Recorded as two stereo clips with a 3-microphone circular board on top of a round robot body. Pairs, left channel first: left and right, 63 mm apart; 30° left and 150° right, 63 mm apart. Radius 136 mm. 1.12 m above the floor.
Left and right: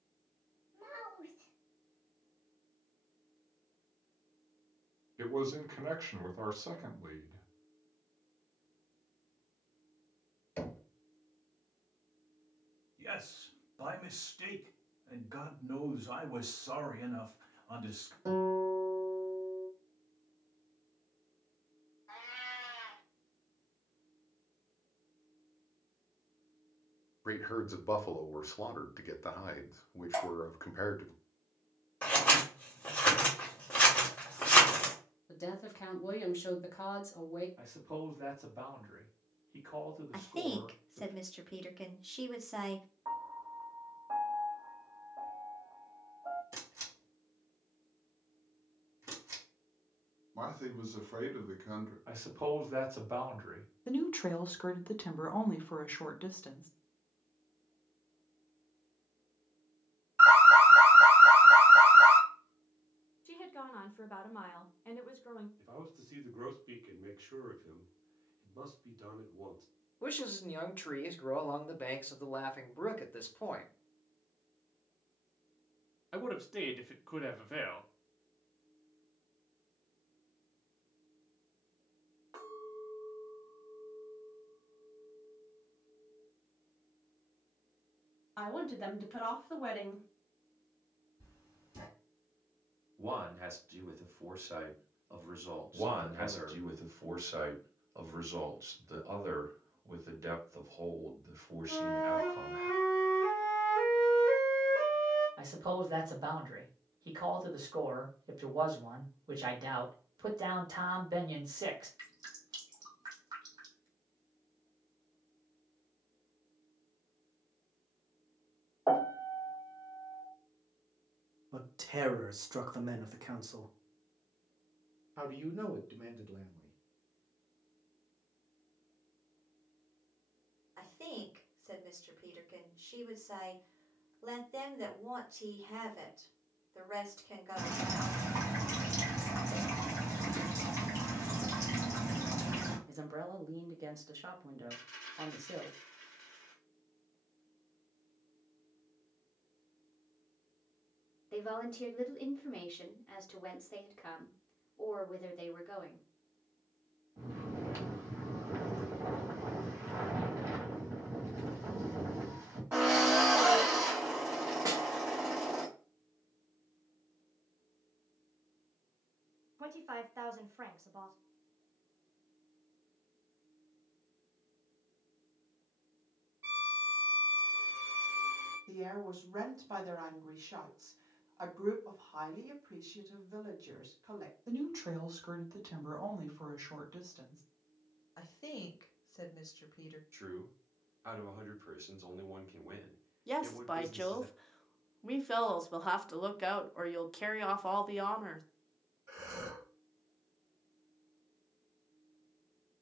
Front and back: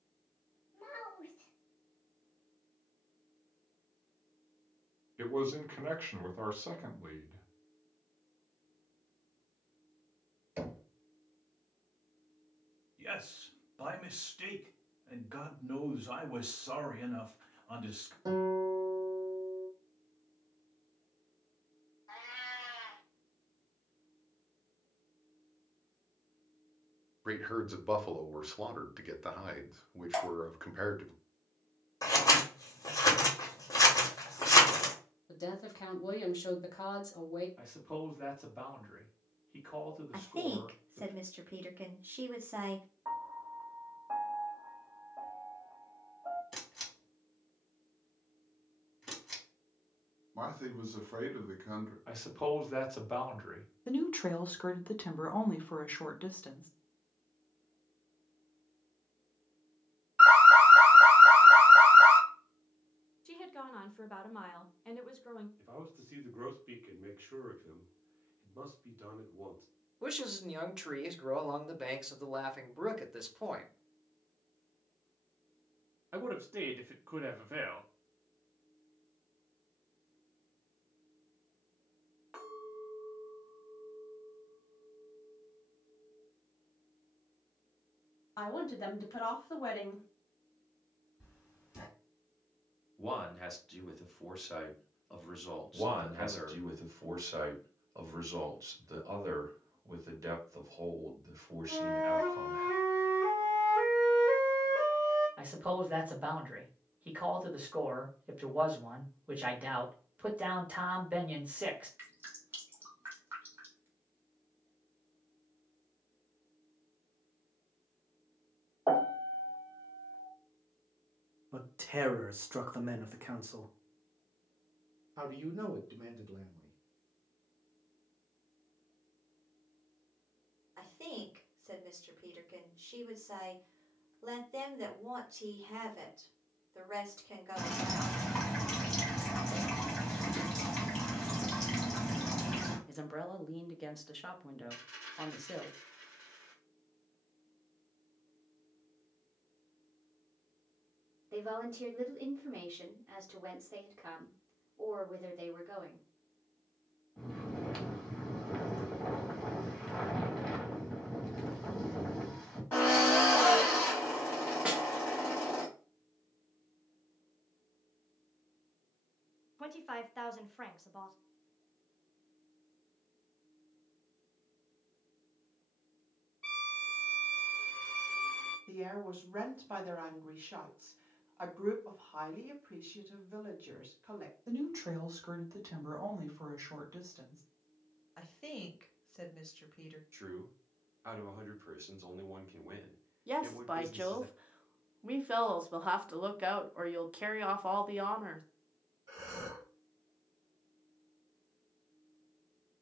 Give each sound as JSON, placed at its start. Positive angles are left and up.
{"t": 0.7, "sound": "a child speaking", "azimuth_deg": -35, "distance_m": 1.0}
{"t": 5.2, "sound": "a man speaking", "azimuth_deg": -95, "distance_m": 0.9}
{"t": 10.6, "sound": "knocking", "azimuth_deg": 150, "distance_m": 0.7}
{"t": 13.0, "sound": "a man speaking", "azimuth_deg": -80, "distance_m": 1.1}
{"t": 18.2, "sound": "a guitar", "azimuth_deg": -130, "distance_m": 0.8}
{"t": 22.1, "sound": "a cat meowing", "azimuth_deg": 40, "distance_m": 0.5}
{"t": 27.2, "sound": "a man speaking", "azimuth_deg": 125, "distance_m": 0.6}
{"t": 30.1, "sound": "dripping", "azimuth_deg": -55, "distance_m": 1.0}
{"t": 32.0, "sound": "scissors", "azimuth_deg": 25, "distance_m": 0.8}
{"t": 35.3, "sound": "a woman speaking", "azimuth_deg": 45, "distance_m": 0.6}
{"t": 37.6, "sound": "a man speaking", "azimuth_deg": -70, "distance_m": 1.0}
{"t": 40.1, "sound": "a woman speaking", "azimuth_deg": -175, "distance_m": 0.6}
{"t": 43.0, "sound": "a piano", "azimuth_deg": -105, "distance_m": 0.8}
{"t": 46.5, "sound": "a camera shutter", "azimuth_deg": -60, "distance_m": 1.4}
{"t": 50.4, "sound": "a man speaking", "azimuth_deg": -105, "distance_m": 0.9}
{"t": 52.1, "sound": "a man speaking", "azimuth_deg": -55, "distance_m": 1.0}
{"t": 53.9, "sound": "a woman speaking", "azimuth_deg": 65, "distance_m": 0.6}
{"t": 60.2, "sound": "an alarm", "azimuth_deg": -95, "distance_m": 1.6}
{"t": 63.2, "sound": "a woman speaking", "azimuth_deg": 90, "distance_m": 0.7}
{"t": 65.6, "sound": "a man speaking", "azimuth_deg": -95, "distance_m": 0.8}
{"t": 70.0, "sound": "a man speaking", "azimuth_deg": 135, "distance_m": 0.7}
{"t": 76.1, "sound": "a man speaking", "azimuth_deg": -175, "distance_m": 0.5}
{"t": 82.3, "sound": "a clink", "azimuth_deg": -70, "distance_m": 0.8}
{"t": 88.4, "sound": "a woman speaking", "azimuth_deg": 5, "distance_m": 0.9}
{"t": 91.2, "sound": "writing", "azimuth_deg": -70, "distance_m": 1.3}
{"t": 93.0, "sound": "a man speaking", "azimuth_deg": -60, "distance_m": 1.0}
{"t": 95.7, "sound": "a man speaking", "azimuth_deg": -125, "distance_m": 1.1}
{"t": 101.7, "sound": "a flute", "azimuth_deg": 150, "distance_m": 0.8}
{"t": 105.4, "sound": "a man speaking", "azimuth_deg": -85, "distance_m": 0.9}
{"t": 112.0, "sound": "dripping", "azimuth_deg": -95, "distance_m": 0.9}
{"t": 118.9, "sound": "a piano", "azimuth_deg": -135, "distance_m": 0.7}
{"t": 121.5, "sound": "a man speaking", "azimuth_deg": -95, "distance_m": 0.6}
{"t": 125.2, "sound": "a man speaking", "azimuth_deg": -150, "distance_m": 0.7}
{"t": 130.8, "sound": "a woman speaking", "azimuth_deg": -115, "distance_m": 1.1}
{"t": 137.6, "sound": "dripping", "azimuth_deg": -50, "distance_m": 1.4}
{"t": 142.9, "sound": "a woman speaking", "azimuth_deg": -60, "distance_m": 0.6}
{"t": 144.7, "sound": "a dropped coin", "azimuth_deg": 140, "distance_m": 1.1}
{"t": 151.3, "sound": "a woman speaking", "azimuth_deg": 155, "distance_m": 0.5}
{"t": 157.2, "sound": "snoring", "azimuth_deg": -55, "distance_m": 1.3}
{"t": 162.7, "sound": "a drill", "azimuth_deg": -35, "distance_m": 1.1}
{"t": 164.7, "sound": "a snare drum", "azimuth_deg": -80, "distance_m": 0.9}
{"t": 169.6, "sound": "a woman speaking", "azimuth_deg": -60, "distance_m": 0.6}
{"t": 176.4, "sound": "a violin", "azimuth_deg": -45, "distance_m": 0.8}
{"t": 178.7, "sound": "a woman speaking", "azimuth_deg": -95, "distance_m": 1.2}
{"t": 184.5, "sound": "a woman speaking", "azimuth_deg": -115, "distance_m": 1.1}
{"t": 188.2, "sound": "a woman speaking", "azimuth_deg": 110, "distance_m": 0.5}
{"t": 190.1, "sound": "a man speaking", "azimuth_deg": -120, "distance_m": 0.9}
{"t": 193.3, "sound": "a woman speaking", "azimuth_deg": 170, "distance_m": 0.6}
{"t": 199.1, "sound": "breathing", "azimuth_deg": -125, "distance_m": 1.4}